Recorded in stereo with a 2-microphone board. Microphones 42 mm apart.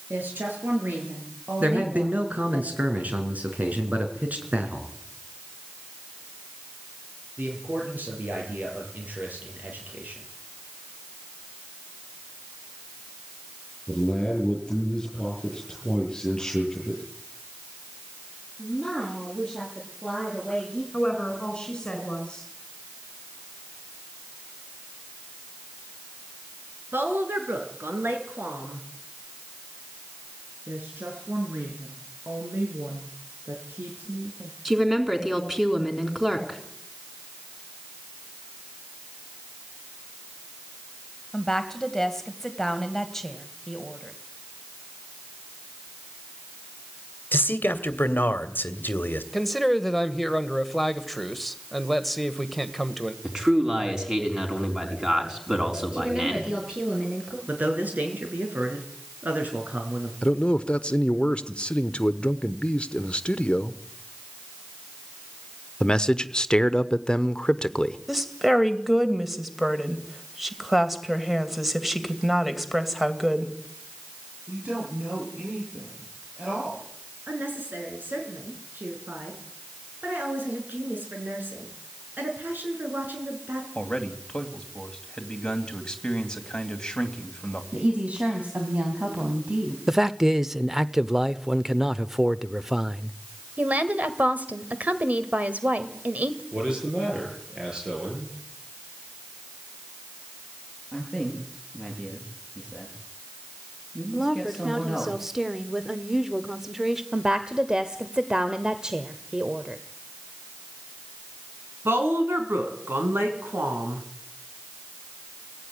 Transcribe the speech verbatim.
There's just one reason. Only there had been no common skirmish on this occasion, but a pitched battle. The importance of the idea of interest in education. The lad went through his pockets twice in search of it. My, I wish I could fly the way he... However, all she said was... Boulder Brook on Lake Quam. There's just one reason, only one, that keeps me from... She remembered the old pew woman and clerk. Come back to the desk and sit down in that chair, he ordered. To seek after Bernard, said Julius. Consider that I'm here under a flag of truce, and let's see if we can't come to an... The true lie is hated not only by the gods, but also by men. The old pew woman and clerk. But though this danger be averted, others will come when the... I don't know if that's any worse than sitting to a drunken beast in a studio. The message stared up at them cryptically. This is very good, Missus Burden. She clasped her hands as if she could not express how good. We don't know anything at all. Unnecessary, certainly, she replied. But I always had a genius for nursing, and a passion for watching the battle. Already, Teufelsborst had begun to experience a kind of shrinking from the... The easy assurance of the young couple, indeed. The fact is, in active life, one cannot afford to refine. He landed at Boston, accompanied by his wife, in eight... What is the matter? Asked Owen. I think, my dear, he said. Lockhart found himself staring with unusual concentration. Come back to the desk and sit down in that chair, he ordered. Boulder Brook on Lake Quam.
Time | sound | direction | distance
0.1 | a woman speaking | 50° right (ahead or behind) | 7.5 m
1.6 | a man speaking | 40° right (ahead or behind) | 4.5 m
7.4 | a man speaking | 40° right (ahead or behind) | 8.5 m
13.9 | a man speaking | 20° left (ahead or behind) | 10 m
18.6 | a woman speaking | centre (ahead or behind) | 8.5 m
20.9 | a woman speaking | 20° left (ahead or behind) | 4.5 m
26.9 | a woman speaking | 70° right (ahead or behind) | 5 m
30.7 | a woman speaking | 80° right | 5.5 m
34.6 | a woman speaking | 10° right (ahead or behind) | 4 m
41.3 | a woman speaking | 10° left (ahead or behind) | 2 m
47.3 | a man speaking | 55° left (ahead or behind) | 1.5 m
49.3 | a man speaking | centre (ahead or behind) | 1.4 m
53.2 | a man speaking | 20° right (ahead or behind) | 5 m
55.9 | a woman speaking | 15° right (ahead or behind) | 8 m
57.5 | a man speaking | 40° right (ahead or behind) | 5 m
60.2 | a man speaking | 25° left (ahead or behind) | 0.8 m
65.8 | a man speaking | 20° left (ahead or behind) | 0.8 m
68.1 | a woman speaking | 5° right (ahead or behind) | 2 m
74.5 | a man speaking | 25° right (ahead or behind) | 9.5 m
77.3 | a woman speaking | 50° right (ahead or behind) | 6 m
83.8 | a man speaking | 20° left (ahead or behind) | 2.5 m
87.7 | a woman speaking | 30° right (ahead or behind) | 3.5 m
89.9 | a man speaking | 10° right (ahead or behind) | 0.8 m
93.6 | a woman speaking | 40° right (ahead or behind) | 2 m
96.5 | a man speaking | 15° right (ahead or behind) | 10 m
100.9 | a man speaking | centre (ahead or behind) | 7.5 m
104.1 | a woman speaking | 10° right (ahead or behind) | 1.5 m
107.1 | a woman speaking | 15° right (ahead or behind) | 1.3 m
111.8 | a woman speaking | 75° right (ahead or behind) | 5 m